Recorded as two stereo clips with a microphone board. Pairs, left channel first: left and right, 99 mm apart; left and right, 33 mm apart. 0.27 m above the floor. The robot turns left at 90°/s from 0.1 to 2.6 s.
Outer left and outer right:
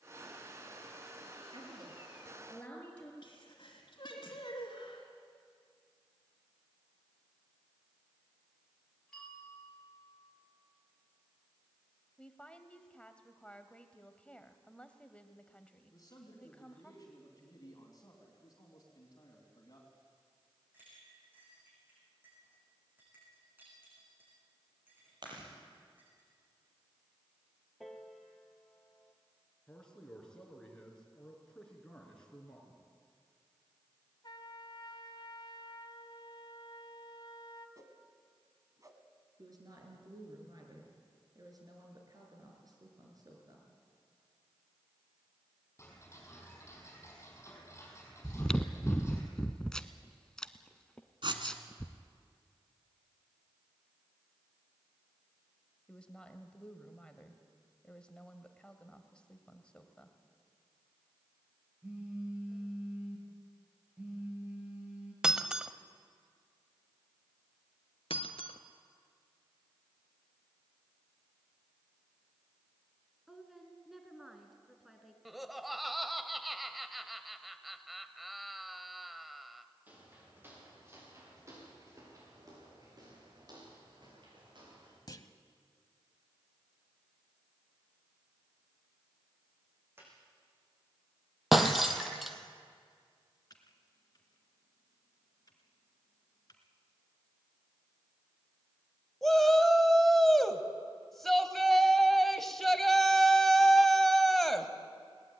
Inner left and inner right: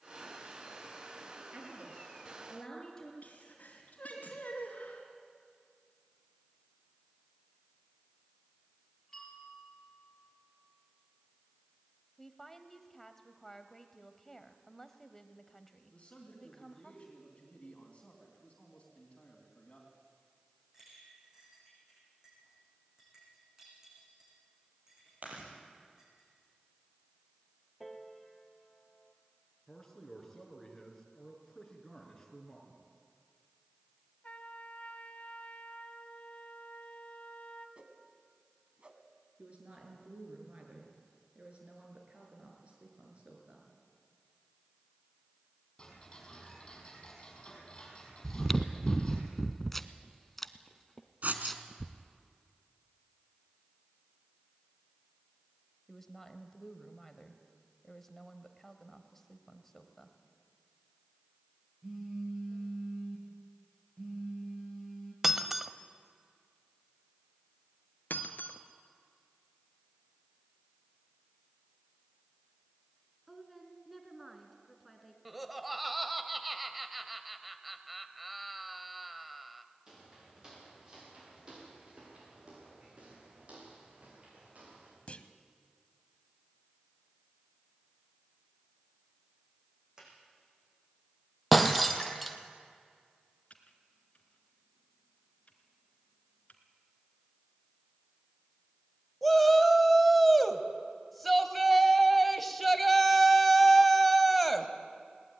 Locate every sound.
1.5 s a woman speaking: 95° right, 6 m; by 3.1 s 165° left, 6 m
3.2 s a sneeze: 45° left (ahead or behind), 2.5 m
9.1 s a bell: 10° left (ahead or behind), 6 m
12.2 s a woman speaking: 10° left (ahead or behind), 1.3 m
15.9 s a man speaking: 40° left (ahead or behind), 3 m
20.7 s a clink: 20° right (ahead or behind), 7.5 m
25.2 s chewing: 50° right (ahead or behind), 4.5 m
27.8 s a piano: centre (ahead or behind), 1.7 m
29.7 s a man speaking: 10° left (ahead or behind), 4 m
34.2 s a trumpet: 55° left (ahead or behind), 1.1 m
37.8 s a whoosh: 40° right (ahead or behind), 1.7 m
39.4 s a woman speaking: 40° right (ahead or behind), 5 m
45.8 s ticking: 30° left (ahead or behind), 5 m
48.2 s chewing: 10° left (ahead or behind), 0.7 m
51.2 s writing: 60° right (ahead or behind), 1.4 m
55.9 s a woman speaking: 10° left (ahead or behind), 1.5 m
61.8 s a phone buzzing: 10° right (ahead or behind), 4.5 m
65.2 s breaking glass: 10° right (ahead or behind), 0.7 m
68.1 s breaking glass: 85° left, 1.1 m
73.3 s a woman speaking: centre (ahead or behind), 2.5 m
75.2 s laughter: centre (ahead or behind), 0.9 m
79.9 s footsteps: 20° right (ahead or behind), 9 m; by 85.0 s 55° right (ahead or behind), 10.5 m
85.1 s a clunk: 45° left (ahead or behind), 0.9 m
90.0 s a squeak: 25° right (ahead or behind), 5.5 m
91.5 s breaking glass: centre (ahead or behind), 1.6 m
93.5 s typing on a keyboard: 45° left (ahead or behind), 1.7 m
99.2 s a shout: centre (ahead or behind), 1.3 m